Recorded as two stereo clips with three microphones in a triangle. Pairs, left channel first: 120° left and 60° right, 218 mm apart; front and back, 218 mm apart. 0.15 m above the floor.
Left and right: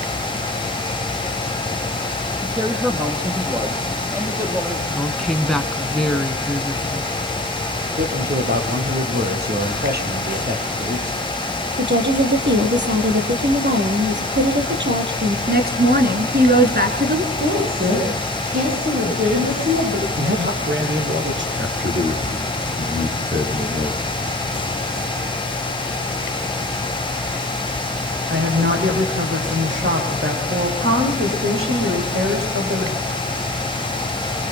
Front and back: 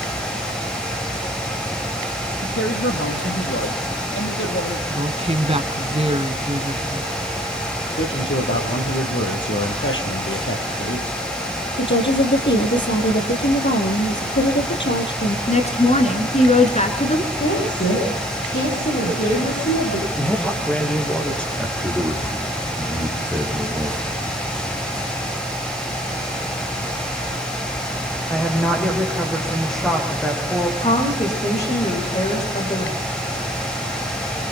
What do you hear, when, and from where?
2.4 s a man speaking: 10° left, 5 m; by 4.8 s 20° left, 4 m
4.9 s a woman speaking: 155° right, 1.2 m
8.0 s a man speaking: 20° right, 4 m
11.8 s a woman speaking: 30° right, 3.5 m
15.5 s a woman speaking: 45° right, 2 m
17.3 s a woman speaking: 35° right, 10 m
20.2 s a man speaking: 85° right, 4 m
21.6 s a man speaking: 90° right, 6 m
28.3 s a woman speaking: 90° right, 7.5 m
30.8 s a woman speaking: 60° right, 7.5 m